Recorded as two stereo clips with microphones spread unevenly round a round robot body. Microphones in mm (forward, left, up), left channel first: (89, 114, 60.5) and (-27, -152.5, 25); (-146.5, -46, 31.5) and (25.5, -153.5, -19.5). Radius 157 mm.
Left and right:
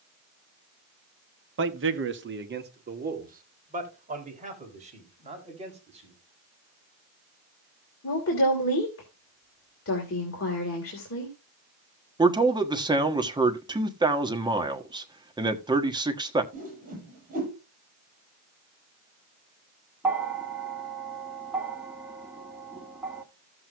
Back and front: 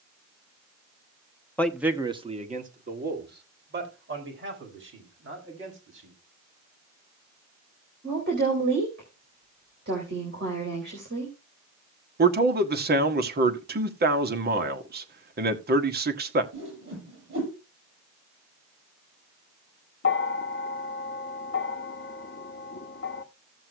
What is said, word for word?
Fight vigorously against the wolves, but on behalf of the sheep, not against the sheep. Won't the dome leak? Dorothy inquired anxiously. We're told that the sound was heard two thousand miles and that thirty-six thousand...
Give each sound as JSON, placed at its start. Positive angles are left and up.
{"t": 1.6, "sound": "a man speaking", "azimuth_deg": -120, "distance_m": 1.2}
{"t": 8.0, "sound": "a woman speaking", "azimuth_deg": 20, "distance_m": 3.0}
{"t": 12.2, "sound": "a man speaking", "azimuth_deg": -45, "distance_m": 1.4}
{"t": 16.5, "sound": "a whoosh", "azimuth_deg": -50, "distance_m": 8.5}
{"t": 20.0, "sound": "a bell", "azimuth_deg": 170, "distance_m": 1.4}